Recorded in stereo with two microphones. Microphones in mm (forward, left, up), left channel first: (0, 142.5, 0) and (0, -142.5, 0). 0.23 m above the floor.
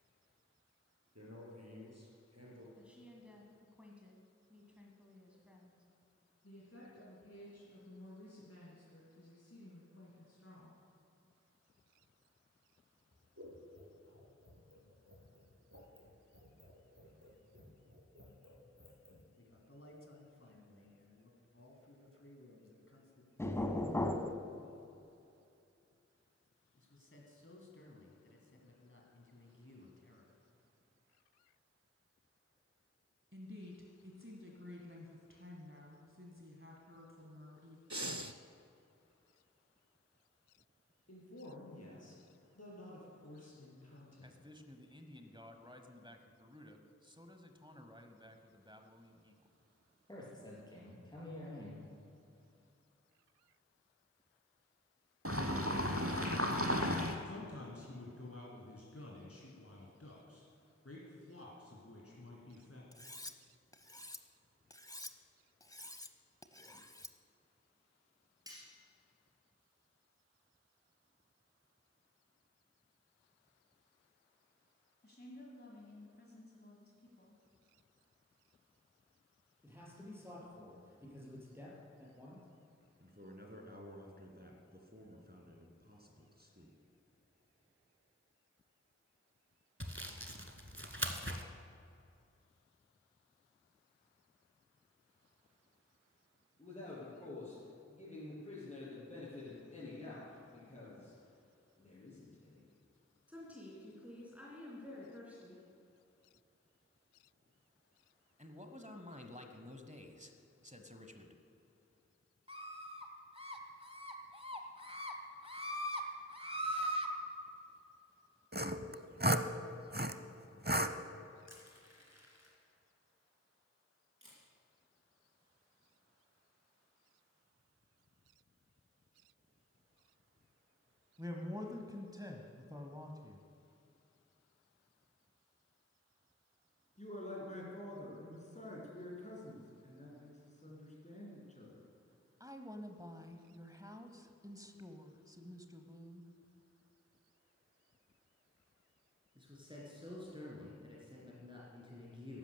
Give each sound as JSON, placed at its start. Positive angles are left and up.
{"t": 1.1, "sound": "a man speaking", "side_deg": -70, "distance_m": 5.0}
{"t": 2.8, "sound": "a woman speaking", "side_deg": -5, "distance_m": 1.8}
{"t": 6.4, "sound": "a woman speaking", "side_deg": 55, "distance_m": 2.5}
{"t": 13.1, "sound": "scissors", "side_deg": -60, "distance_m": 4.0}
{"t": 19.4, "sound": "a man speaking", "side_deg": 50, "distance_m": 2.0}
{"t": 23.4, "sound": "knocking", "side_deg": 10, "distance_m": 0.9}
{"t": 26.8, "sound": "a man speaking", "side_deg": 50, "distance_m": 2.0}
{"t": 33.3, "sound": "a woman speaking", "side_deg": -50, "distance_m": 1.6}
{"t": 37.9, "sound": "breathing", "side_deg": -85, "distance_m": 0.7}
{"t": 41.1, "sound": "a man speaking", "side_deg": 65, "distance_m": 4.5}
{"t": 44.2, "sound": "a man speaking", "side_deg": -15, "distance_m": 1.0}
{"t": 50.1, "sound": "a man speaking", "side_deg": 15, "distance_m": 5.5}
{"t": 55.2, "sound": "boiling", "side_deg": -55, "distance_m": 1.5}
{"t": 57.2, "sound": "a man speaking", "side_deg": 55, "distance_m": 2.5}
{"t": 62.9, "sound": "cutlery clinking", "side_deg": 15, "distance_m": 0.6}
{"t": 68.5, "sound": "cutlery clinking", "side_deg": -15, "distance_m": 3.0}
{"t": 75.0, "sound": "a woman speaking", "side_deg": 35, "distance_m": 1.7}
{"t": 79.6, "sound": "a man speaking", "side_deg": -10, "distance_m": 5.0}
{"t": 83.0, "sound": "a man speaking", "side_deg": -35, "distance_m": 2.5}
{"t": 89.8, "sound": "sawing", "side_deg": -50, "distance_m": 1.1}
{"t": 96.6, "sound": "a man speaking", "side_deg": 20, "distance_m": 5.0}
{"t": 103.3, "sound": "a woman speaking", "side_deg": -5, "distance_m": 2.5}
{"t": 108.4, "sound": "a man speaking", "side_deg": -25, "distance_m": 1.1}
{"t": 112.5, "sound": "a scream", "side_deg": -20, "distance_m": 1.1}
{"t": 118.5, "sound": "sawing", "side_deg": -35, "distance_m": 0.6}
{"t": 121.5, "sound": "crushing", "side_deg": -65, "distance_m": 2.5}
{"t": 124.2, "sound": "a camera shutter", "side_deg": -50, "distance_m": 5.5}
{"t": 131.2, "sound": "a man speaking", "side_deg": -15, "distance_m": 1.1}
{"t": 137.0, "sound": "a man speaking", "side_deg": 25, "distance_m": 3.5}
{"t": 142.4, "sound": "a woman speaking", "side_deg": -15, "distance_m": 1.0}
{"t": 149.3, "sound": "a man speaking", "side_deg": -15, "distance_m": 3.0}